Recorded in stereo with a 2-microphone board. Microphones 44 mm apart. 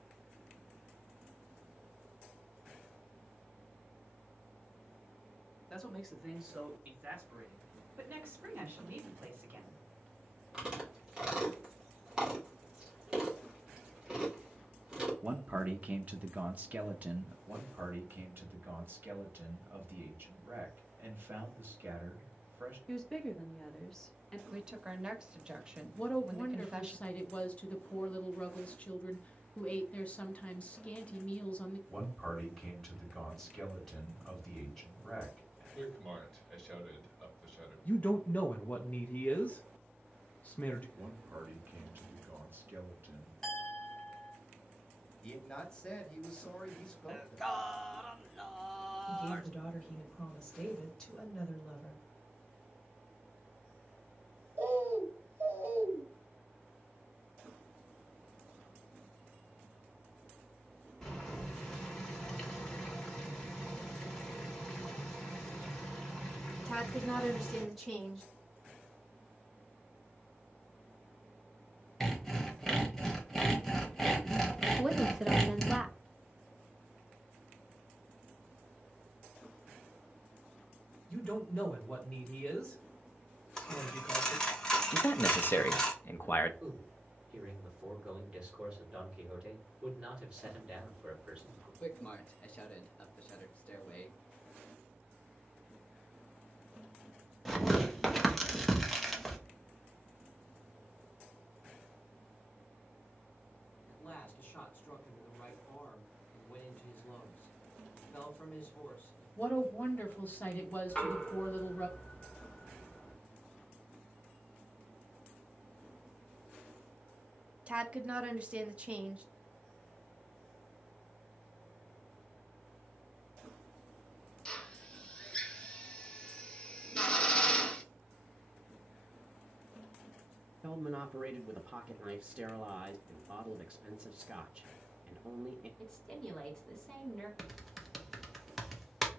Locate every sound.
5.7 s a man speaking: 15° left (ahead or behind), 1.1 m; by 7.7 s 45° right (ahead or behind), 1.8 m
8.0 s a woman speaking: 50° right (ahead or behind), 1.7 m
10.5 s chewing: 20° right (ahead or behind), 1.8 m
15.2 s a man speaking: 35° right (ahead or behind), 0.5 m
17.5 s a man speaking: 50° right (ahead or behind), 1.5 m
22.9 s a woman speaking: 10° left (ahead or behind), 0.8 m
24.5 s a woman speaking: 15° right (ahead or behind), 0.8 m
26.0 s a woman speaking: 30° left (ahead or behind), 0.5 m
31.9 s a man speaking: centre (ahead or behind), 2.5 m
35.8 s a man speaking: 5° left (ahead or behind), 2 m
37.9 s a man speaking: 35° left (ahead or behind), 0.5 m
41.0 s a man speaking: 50° right (ahead or behind), 1.8 m
43.4 s a clink: 10° left (ahead or behind), 1.3 m
45.2 s a man speaking: 20° left (ahead or behind), 1.1 m
47.1 s singing: 5° left (ahead or behind), 0.6 m
49.1 s a woman speaking: 15° left (ahead or behind), 1.9 m
54.6 s a bird: 50° right (ahead or behind), 1.6 m
61.0 s boiling: 10° left (ahead or behind), 2 m
66.7 s a woman speaking: centre (ahead or behind), 1.5 m
72.0 s sawing: 5° left (ahead or behind), 0.9 m
74.8 s a woman speaking: 5° right (ahead or behind), 0.5 m
81.1 s a man speaking: 15° left (ahead or behind), 1.7 m
83.6 s a dropped coin: 15° left (ahead or behind), 1.2 m
84.9 s a man speaking: 50° left (ahead or behind), 0.5 m
86.6 s a man speaking: 25° right (ahead or behind), 1.8 m
91.8 s a man speaking: 30° left (ahead or behind), 1.0 m
97.5 s tearing paper: centre (ahead or behind), 0.9 m
103.9 s a man speaking: 40° left (ahead or behind), 1.6 m
109.4 s a woman speaking: 40° left (ahead or behind), 1.2 m
110.9 s knocking: 20° left (ahead or behind), 1.2 m
117.7 s a woman speaking: 30° right (ahead or behind), 0.6 m
124.5 s a drill: 20° left (ahead or behind), 0.5 m
130.6 s a man speaking: 20° right (ahead or behind), 0.6 m
135.8 s a woman speaking: 15° left (ahead or behind), 1.7 m
137.4 s typing on a keyboard: centre (ahead or behind), 0.8 m